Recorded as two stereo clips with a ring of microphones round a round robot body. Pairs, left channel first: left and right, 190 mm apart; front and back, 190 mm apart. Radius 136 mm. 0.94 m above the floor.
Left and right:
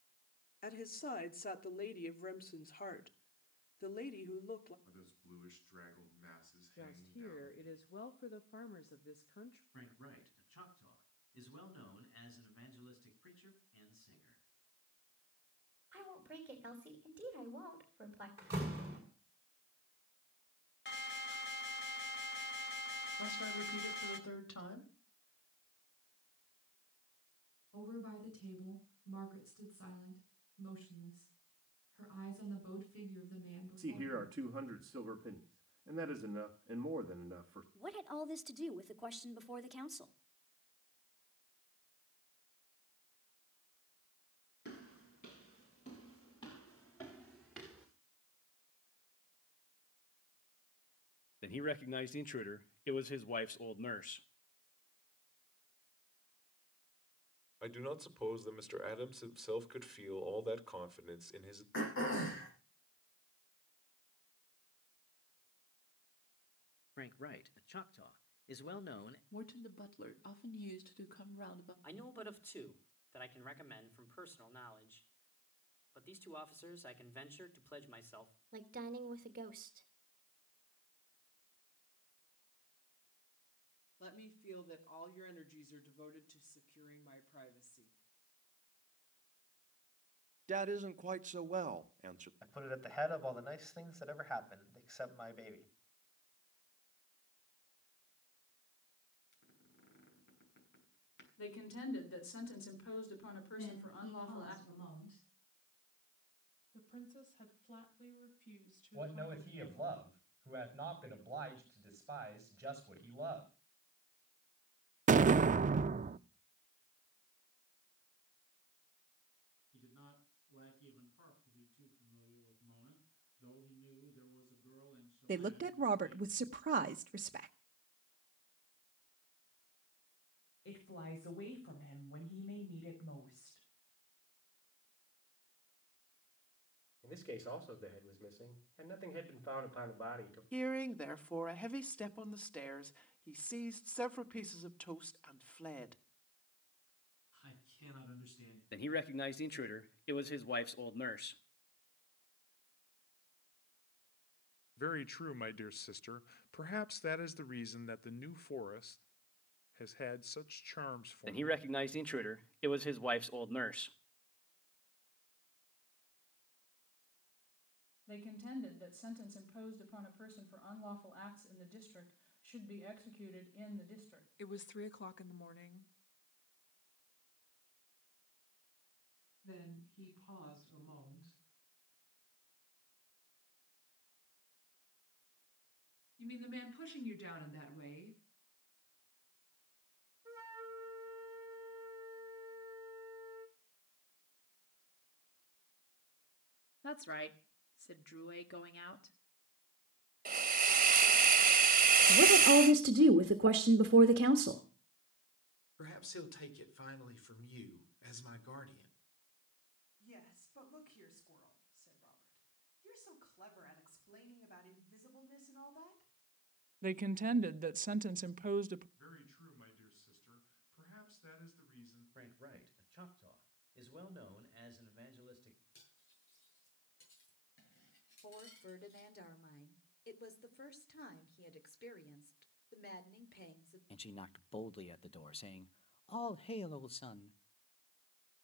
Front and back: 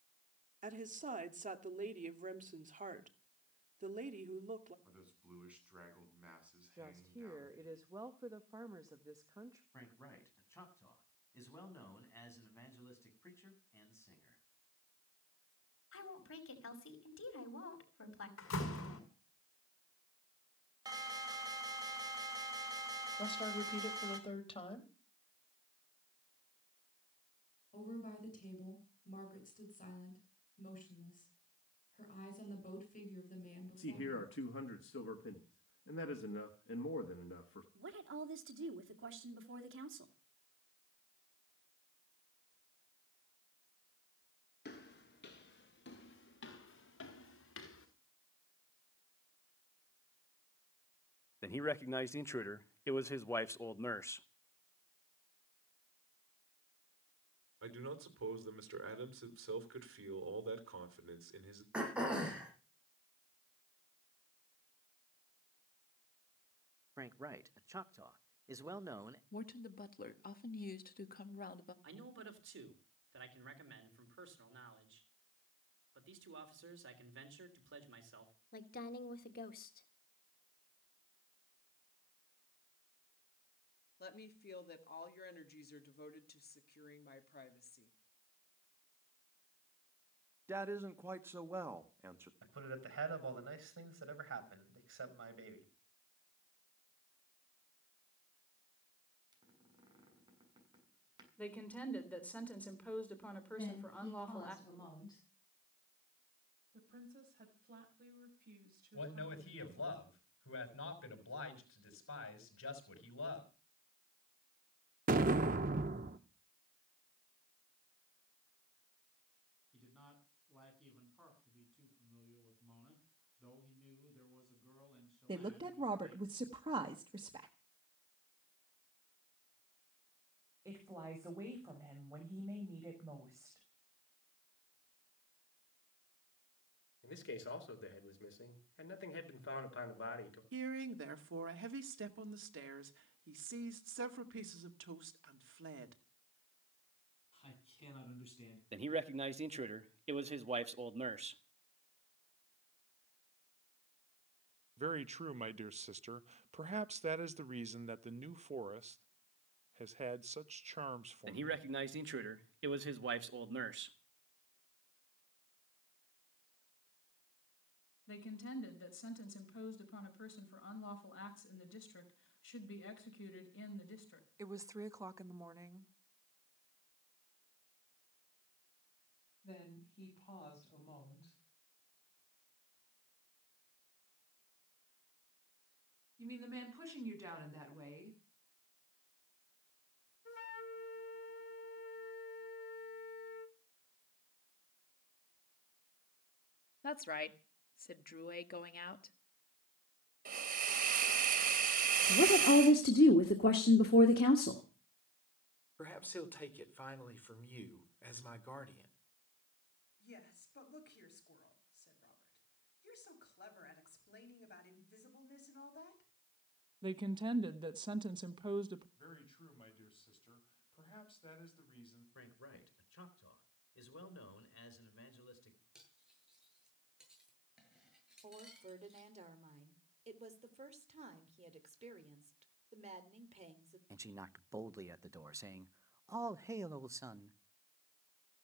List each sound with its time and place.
0.6 s a woman speaking: 130° left, 2 m
4.8 s a man speaking: 95° left, 9 m
6.8 s a woman speaking: 110° left, 1.6 m
9.7 s a man speaking: 75° left, 8.5 m
15.9 s a woman speaking: 5° right, 5 m
18.4 s a door slam: 10° right, 5.5 m
20.9 s an alarm: 110° left, 4 m
23.2 s a woman speaking: 60° left, 4 m
27.7 s a woman speaking: 45° left, 9 m
33.8 s a man speaking: 15° right, 1.7 m
37.8 s a woman speaking: straight behind, 2.5 m
44.6 s footsteps: 35° left, 6.5 m; by 47.9 s 5° right, 5.5 m
51.4 s a man speaking: 70° left, 1.0 m
57.6 s a man speaking: straight behind, 3 m
61.7 s throat clearing: 95° left, 9 m
67.0 s a man speaking: 110° left, 1.2 m
69.3 s a woman speaking: 40° left, 1.8 m
71.8 s a man speaking: 170° left, 3.5 m
78.5 s a woman speaking: 45° right, 1.6 m
84.0 s a woman speaking: 30° left, 2.5 m
90.5 s a man speaking: 105° right, 1.0 m
92.4 s a man speaking: 175° left, 5 m
99.3 s a squeak: 115° left, 7 m
101.4 s a woman speaking: 85° left, 3.5 m
103.5 s a woman speaking: 70° left, 7.5 m
106.7 s a woman speaking: 140° left, 5 m
108.9 s a man speaking: 10° right, 5.5 m
115.1 s an explosion: 130° right, 0.6 m
119.7 s a man speaking: 90° left, 8.5 m
125.3 s a woman speaking: 120° right, 1.0 m
130.7 s a woman speaking: 105° left, 6 m
137.0 s a man speaking: 10° left, 4.5 m
140.5 s a woman speaking: 175° left, 2 m
147.3 s a man speaking: 60° left, 8 m
148.7 s a man speaking: 125° left, 1.5 m
154.8 s a man speaking: 125° left, 0.9 m
161.3 s a man speaking: 175° left, 1.5 m
168.1 s a woman speaking: 5° left, 5 m
174.4 s a woman speaking: 105° left, 1.3 m
179.4 s a woman speaking: 55° left, 7 m
186.2 s a woman speaking: 105° left, 9.5 m
190.2 s a flute: 15° right, 1.8 m
196.8 s a woman speaking: 40° left, 1.6 m
200.2 s a hiss: 130° right, 1.4 m
202.1 s a woman speaking: 45° right, 1.4 m
205.8 s a man speaking: 80° left, 3.5 m
210.0 s a woman speaking: 30° left, 6.5 m
216.8 s a woman speaking: 115° right, 0.8 m
219.0 s a man speaking: 65° left, 7.5 m
222.2 s a man speaking: 15° right, 4 m
225.8 s cutlery clinking: 95° left, 9.5 m
228.2 s a woman speaking: 125° left, 3 m
233.9 s a man speaking: 115° left, 0.8 m